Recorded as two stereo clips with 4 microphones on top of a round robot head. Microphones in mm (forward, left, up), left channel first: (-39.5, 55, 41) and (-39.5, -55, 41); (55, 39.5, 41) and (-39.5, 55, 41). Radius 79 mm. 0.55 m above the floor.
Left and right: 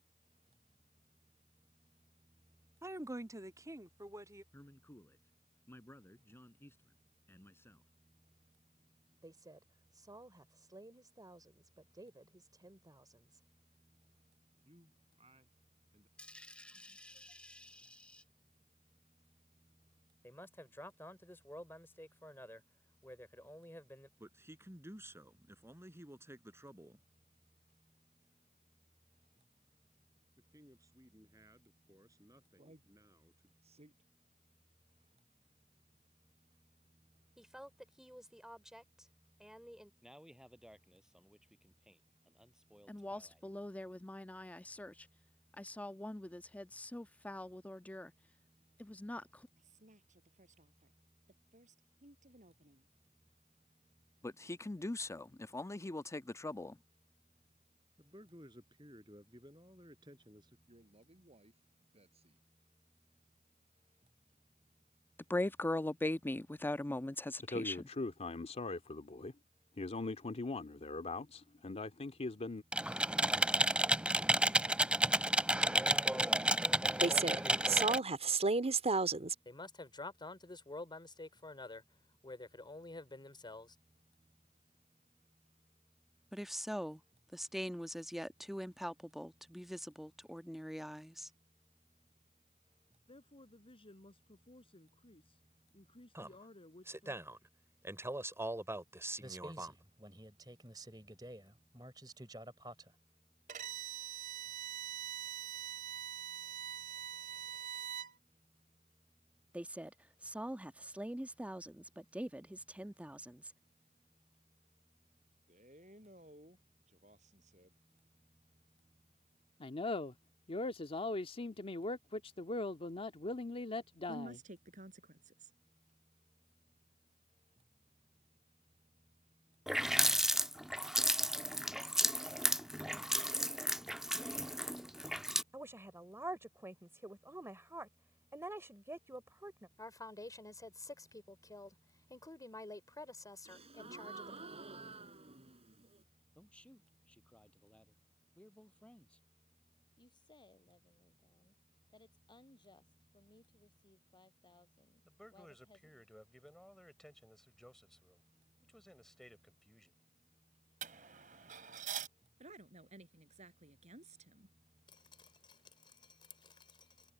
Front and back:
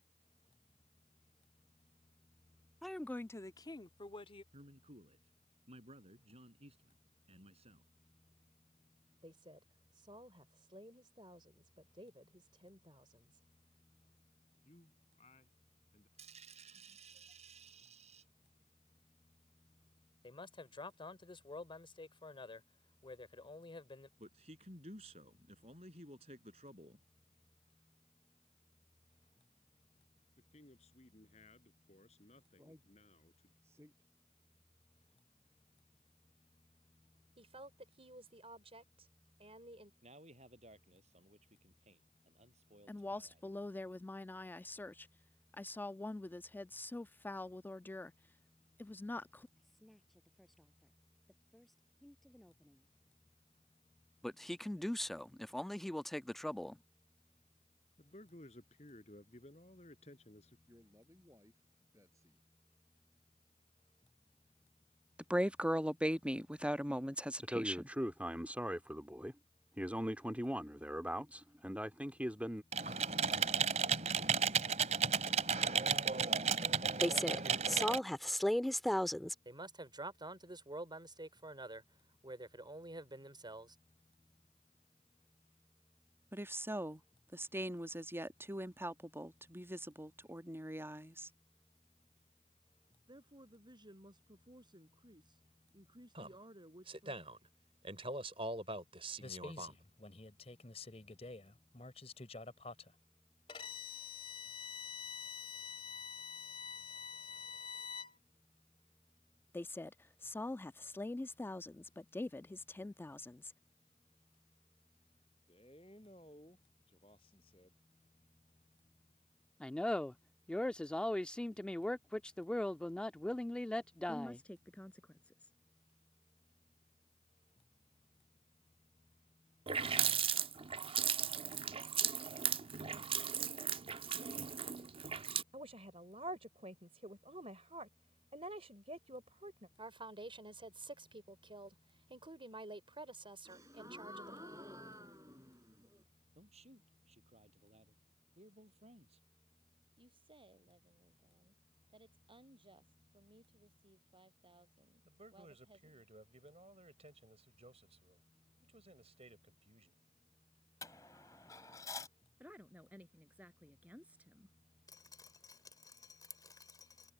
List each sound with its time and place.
2.8 s a woman speaking: 105° right; by 4.4 s 25° right
4.5 s a man speaking: 160° left
9.2 s a woman speaking: 145° right
14.7 s a man speaking: 40° right
16.2 s a dropped coin: 170° left
20.2 s a man speaking: 15° left
24.2 s a man speaking: 160° right
30.4 s a man speaking: 25° right
32.6 s a man speaking: 120° right
37.4 s a woman speaking: 175° right
40.0 s a man speaking: 175° right
42.9 s a woman speaking: 30° left
49.6 s a woman speaking: 100° right
54.2 s a man speaking: 75° left
58.0 s a man speaking: 30° right
60.7 s a man speaking: 120° right
65.2 s a woman speaking: 115° left
67.4 s a man speaking: 95° left
72.7 s typing on a keyboard: 170° right
77.0 s a woman speaking: 100° right
79.5 s a man speaking: 135° left
86.3 s a woman speaking: 175° right
93.1 s a woman speaking: 130° left
96.2 s a man speaking: 155° right
99.2 s a man speaking: 30° right
103.5 s a violin: 65° right
109.5 s a woman speaking: 30° right
115.5 s a man speaking: 55° right
119.6 s a man speaking: 70° left
124.1 s a woman speaking: 90° right
129.7 s a running tap: 175° right
135.5 s a woman speaking: 155° right
139.8 s a woman speaking: 145° left
143.4 s a gasp: 120° right
146.3 s a man speaking: 170° left
150.0 s a woman speaking: 140° left
155.1 s a man speaking: 175° left
160.8 s a dropped coin: 75° right
162.4 s a woman speaking: 110° right
164.9 s dripping: 40° left